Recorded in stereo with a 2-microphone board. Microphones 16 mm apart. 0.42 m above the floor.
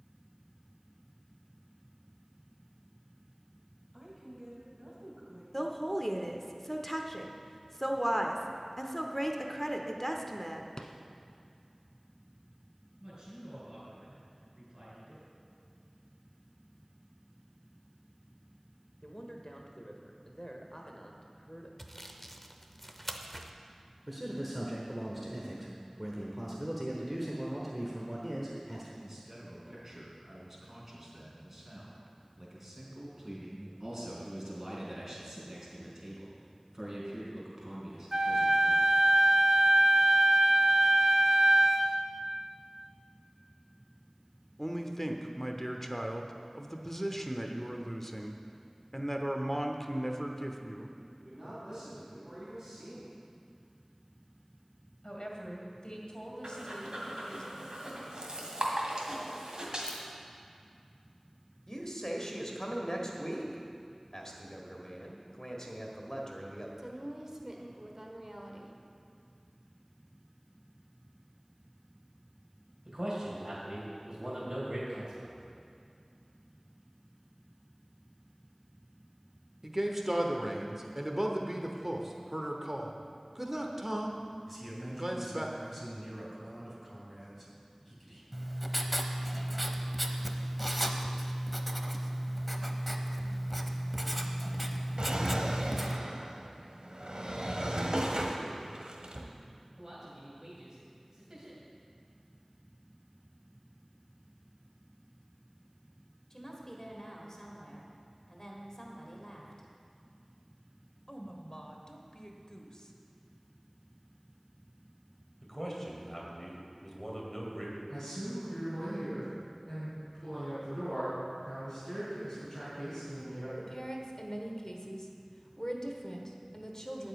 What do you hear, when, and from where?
3.9 s a woman speaking: 15° right (ahead or behind), 2.5 m; by 5.4 s 45° right (ahead or behind), 3 m
5.5 s a woman speaking: 10° left (ahead or behind), 0.7 m
10.8 s a rattle: 55° left (ahead or behind), 0.9 m
13.0 s a man speaking: 45° right (ahead or behind), 4.5 m
19.0 s a man speaking: 45° left (ahead or behind), 1.3 m
21.8 s sawing: 10° left (ahead or behind), 0.7 m
24.1 s a man speaking: 5° right (ahead or behind), 1.2 m
29.0 s a man speaking: 25° right (ahead or behind), 3.5 m
33.8 s a man speaking: 35° right (ahead or behind), 3.5 m
38.1 s a flute: 40° right (ahead or behind), 0.8 m
44.6 s a man speaking: 15° left (ahead or behind), 0.8 m
51.2 s a man speaking: 30° right (ahead or behind), 3 m
55.0 s a woman speaking: 60° left (ahead or behind), 2 m
56.4 s breathing: 65° right (ahead or behind), 2 m
61.7 s a man speaking: 35° left (ahead or behind), 1.7 m
66.8 s a woman speaking: 35° right (ahead or behind), 1.3 m
72.8 s a man speaking: 45° right (ahead or behind), 2.5 m
79.6 s a man speaking: 25° right (ahead or behind), 1.1 m
84.5 s a man speaking: centre (ahead or behind), 3.5 m
88.3 s writing: centre (ahead or behind), 0.8 m
95.0 s a drawer: 65° right (ahead or behind), 1.1 m
99.8 s a man speaking: 35° right (ahead or behind), 2.5 m
106.3 s a woman speaking: 30° left (ahead or behind), 1.9 m
111.1 s a woman speaking: 50° left (ahead or behind), 1.3 m
115.4 s a man speaking: 20° left (ahead or behind), 2 m
117.9 s a man speaking: 10° left (ahead or behind), 5 m
123.6 s a woman speaking: 35° left (ahead or behind), 1.1 m